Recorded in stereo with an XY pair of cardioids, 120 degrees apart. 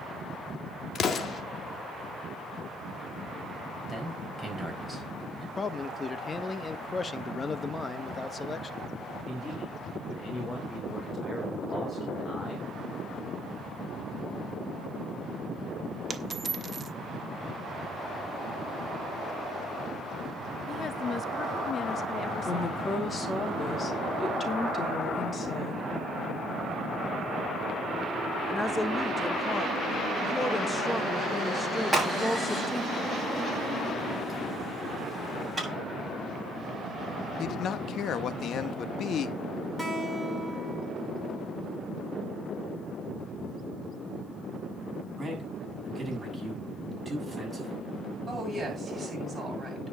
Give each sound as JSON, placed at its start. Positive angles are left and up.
{"t": 0.9, "sound": "an explosion", "azimuth_deg": 40, "distance_m": 1.8}
{"t": 3.9, "sound": "a man speaking", "azimuth_deg": -5, "distance_m": 5.0}
{"t": 5.6, "sound": "a man speaking", "azimuth_deg": 25, "distance_m": 1.0}
{"t": 9.3, "sound": "a man speaking", "azimuth_deg": 20, "distance_m": 3.0}
{"t": 16.1, "sound": "a dropped coin", "azimuth_deg": -25, "distance_m": 1.2}
{"t": 20.7, "sound": "a woman speaking", "azimuth_deg": 40, "distance_m": 1.1}
{"t": 22.4, "sound": "a woman speaking", "azimuth_deg": 25, "distance_m": 2.5}
{"t": 28.5, "sound": "a woman speaking", "azimuth_deg": 10, "distance_m": 1.0}
{"t": 31.9, "sound": "a crack", "azimuth_deg": -10, "distance_m": 8.0}
{"t": 37.4, "sound": "a man speaking", "azimuth_deg": 55, "distance_m": 1.1}
{"t": 39.8, "sound": "a guitar", "azimuth_deg": 0, "distance_m": 4.5}
{"t": 45.2, "sound": "a man speaking", "azimuth_deg": -15, "distance_m": 7.5}
{"t": 48.3, "sound": "a woman speaking", "azimuth_deg": -20, "distance_m": 7.5}